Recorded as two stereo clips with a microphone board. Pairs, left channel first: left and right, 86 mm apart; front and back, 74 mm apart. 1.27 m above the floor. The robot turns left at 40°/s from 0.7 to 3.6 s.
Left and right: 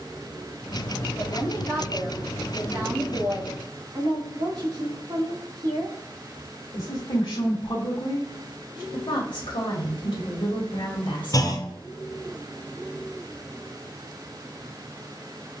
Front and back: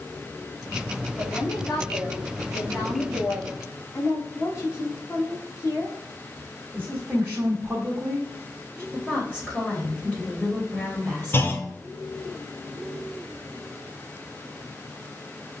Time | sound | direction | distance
1.2 | a woman speaking | 30° left | 1.8 m
3.9 | a woman speaking | 55° right | 1.7 m
6.7 | a woman speaking | 115° left | 1.1 m
8.9 | a woman speaking | 85° left | 1.2 m
11.3 | a clunk | 50° left | 0.5 m